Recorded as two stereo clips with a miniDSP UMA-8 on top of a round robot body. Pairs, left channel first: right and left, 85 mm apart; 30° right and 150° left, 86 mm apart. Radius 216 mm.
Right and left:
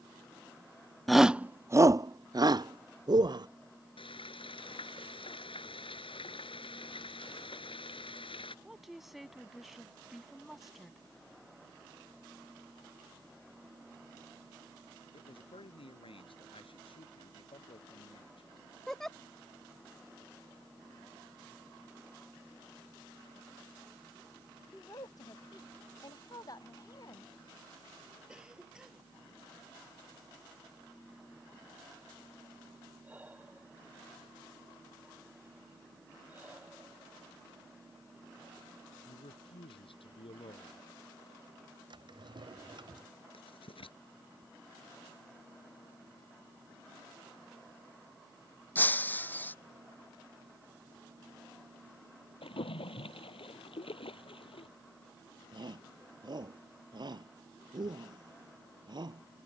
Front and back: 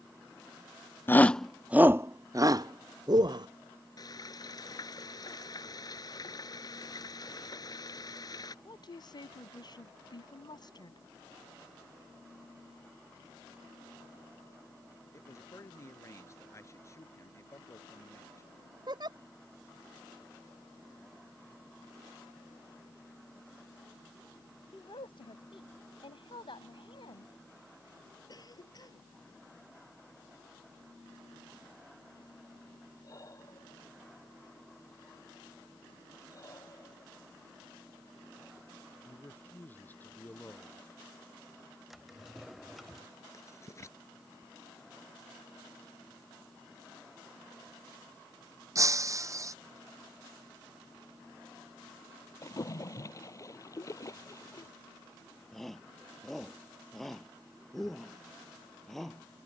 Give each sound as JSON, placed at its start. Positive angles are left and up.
{"t": 1.1, "sound": "a shout", "azimuth_deg": 0}
{"t": 4.0, "sound": "frying", "azimuth_deg": -75}
{"t": 8.7, "sound": "a woman speaking", "azimuth_deg": 5}
{"t": 15.1, "sound": "a man speaking", "azimuth_deg": -85}
{"t": 18.9, "sound": "a giggle", "azimuth_deg": -175}
{"t": 24.7, "sound": "a woman speaking", "azimuth_deg": -45}
{"t": 28.3, "sound": "a cough", "azimuth_deg": 10}
{"t": 33.0, "sound": "breathing", "azimuth_deg": 20}
{"t": 39.0, "sound": "a man speaking", "azimuth_deg": -100}
{"t": 41.9, "sound": "a drawer", "azimuth_deg": 60}
{"t": 43.3, "sound": "writing", "azimuth_deg": -85}
{"t": 48.8, "sound": "breaking glass", "azimuth_deg": -160}
{"t": 52.4, "sound": "a splash", "azimuth_deg": -85}
{"t": 55.5, "sound": "a shout", "azimuth_deg": 55}